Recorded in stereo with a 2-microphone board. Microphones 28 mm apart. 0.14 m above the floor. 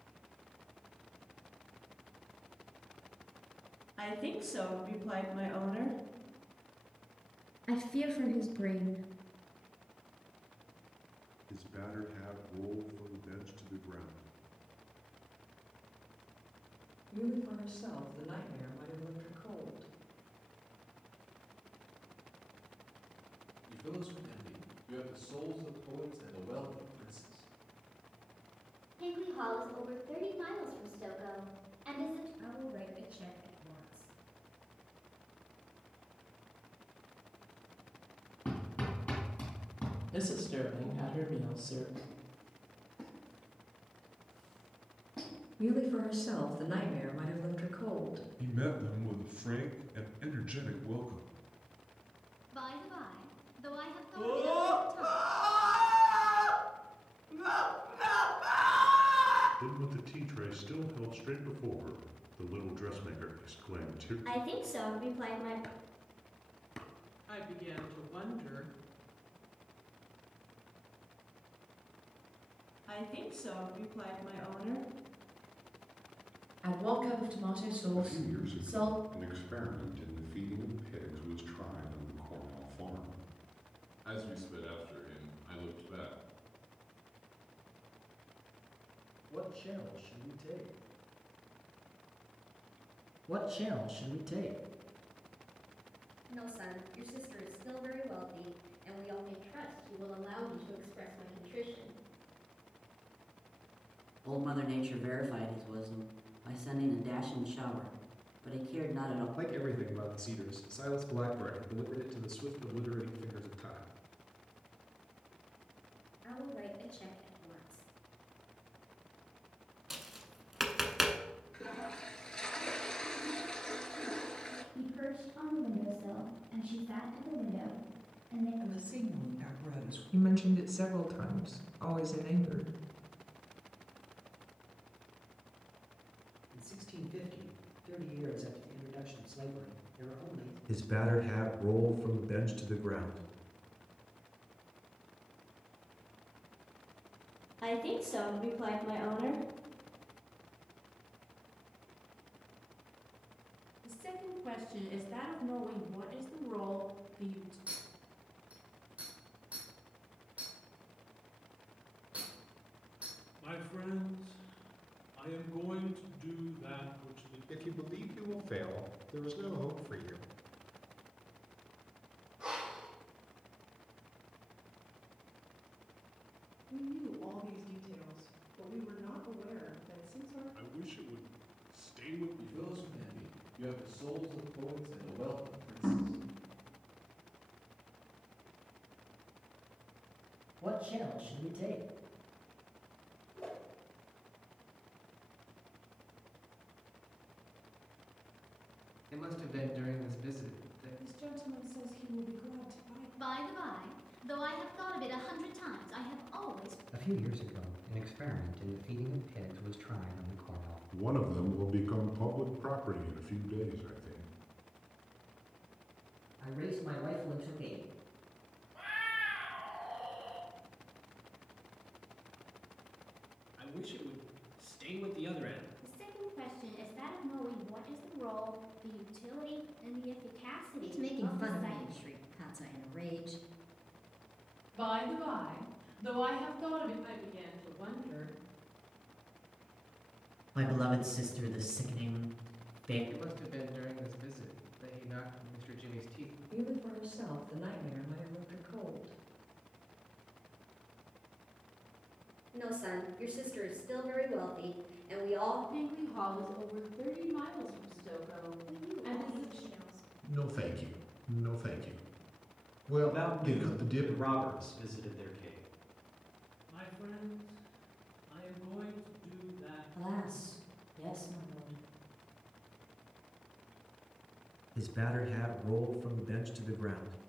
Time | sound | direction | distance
4.0 | a woman speaking | centre (ahead or behind) | 2 m
7.7 | a woman speaking | 30° left (ahead or behind) | 1.8 m
11.5 | a man speaking | 15° right (ahead or behind) | 1.3 m
17.1 | a woman speaking | 50° left (ahead or behind) | 3.5 m
23.7 | a man speaking | 10° right (ahead or behind) | 3.5 m
29.0 | a woman speaking | 35° right (ahead or behind) | 4 m
32.4 | a woman speaking | 55° right (ahead or behind) | 3 m
38.5 | hammering | 60° left (ahead or behind) | 3.5 m
40.1 | a woman speaking | 25° left (ahead or behind) | 2.5 m
42.0 | a squeak | 5° left (ahead or behind) | 3 m
45.6 | a woman speaking | 15° left (ahead or behind) | 2 m
48.4 | a man speaking | 45° right (ahead or behind) | 1.4 m
52.5 | a woman speaking | 25° left (ahead or behind) | 1.3 m
54.2 | a scream | 15° right (ahead or behind) | 1.3 m
59.6 | a man speaking | 10° right (ahead or behind) | 1.6 m
64.2 | a woman speaking | centre (ahead or behind) | 2.5 m
65.6 | chopping | 15° left (ahead or behind) | 0.9 m
67.3 | a woman speaking | 40° left (ahead or behind) | 1.7 m
72.9 | a woman speaking | 15° left (ahead or behind) | 1.5 m
76.6 | a woman speaking | 40° right (ahead or behind) | 2 m
78.0 | a man speaking | 5° right (ahead or behind) | 2.5 m
84.0 | a man speaking | centre (ahead or behind) | 1.4 m
89.3 | a man speaking | 25° left (ahead or behind) | 1.5 m
93.3 | a man speaking | 15° right (ahead or behind) | 1.5 m
96.3 | a woman speaking | 50° right (ahead or behind) | 2.5 m
99.3 | a woman speaking | 50° right (ahead or behind) | 4 m
104.2 | a man speaking | 20° right (ahead or behind) | 1.6 m
109.4 | a man speaking | 35° left (ahead or behind) | 1.5 m
116.2 | a woman speaking | 55° left (ahead or behind) | 2 m
119.9 | tapping | 10° right (ahead or behind) | 0.8 m
121.5 | a toilet flushing | 25° left (ahead or behind) | 0.6 m
124.8 | a woman speaking | 55° right (ahead or behind) | 3 m
128.6 | a woman speaking | 55° right (ahead or behind) | 1.9 m
130.1 | a woman speaking | 5° right (ahead or behind) | 1.1 m
136.5 | a man speaking | 30° right (ahead or behind) | 3 m
140.7 | a man speaking | 15° left (ahead or behind) | 1.2 m
147.6 | a woman speaking | 5° left (ahead or behind) | 3.5 m
153.8 | a woman speaking | 10° left (ahead or behind) | 2.5 m
157.7 | a clink | 50° right (ahead or behind) | 3 m
163.4 | a man speaking | 55° left (ahead or behind) | 1.8 m
167.5 | a man speaking | 35° left (ahead or behind) | 1.2 m
172.4 | breathing | 30° right (ahead or behind) | 1.5 m
176.7 | a woman speaking | 40° left (ahead or behind) | 3.5 m
180.6 | a man speaking | 20° right (ahead or behind) | 1.1 m
182.4 | a man speaking | 15° right (ahead or behind) | 2.5 m
185.8 | knocking | 5° right (ahead or behind) | 3.5 m
190.6 | a man speaking | 55° right (ahead or behind) | 3.5 m
193.3 | a whoosh | 55° left (ahead or behind) | 2.0 m
199.1 | a man speaking | 5° left (ahead or behind) | 1.7 m
201.0 | a woman speaking | 5° right (ahead or behind) | 3.5 m
203.2 | a woman speaking | 25° left (ahead or behind) | 1.9 m
206.9 | a man speaking | 35° right (ahead or behind) | 1.2 m
210.9 | a man speaking | 25° left (ahead or behind) | 1.2 m
216.4 | a man speaking | 55° right (ahead or behind) | 3 m
218.8 | a cat meowing | 20° right (ahead or behind) | 2.5 m
223.6 | a man speaking | 5° left (ahead or behind) | 1.6 m
225.8 | a woman speaking | 30° left (ahead or behind) | 2 m
230.8 | a woman speaking | 10° left (ahead or behind) | 1.8 m
234.7 | a woman speaking | 30° right (ahead or behind) | 3 m
237.0 | a woman speaking | 15° right (ahead or behind) | 3.5 m
240.6 | a man speaking | 25° right (ahead or behind) | 1.7 m
243.1 | a man speaking | 35° left (ahead or behind) | 1.4 m
246.5 | a woman speaking | 50° right (ahead or behind) | 3 m
252.5 | a woman speaking | 45° right (ahead or behind) | 2.5 m
255.7 | a woman speaking | 25° left (ahead or behind) | 2.5 m
258.7 | a woman speaking | 5° right (ahead or behind) | 2.5 m
260.2 | a man speaking | 15° left (ahead or behind) | 1.4 m
263.0 | a man speaking | 30° left (ahead or behind) | 2.5 m
266.7 | a man speaking | 30° left (ahead or behind) | 3.5 m
269.9 | a woman speaking | 35° left (ahead or behind) | 3.5 m
274.8 | a man speaking | 5° left (ahead or behind) | 1.1 m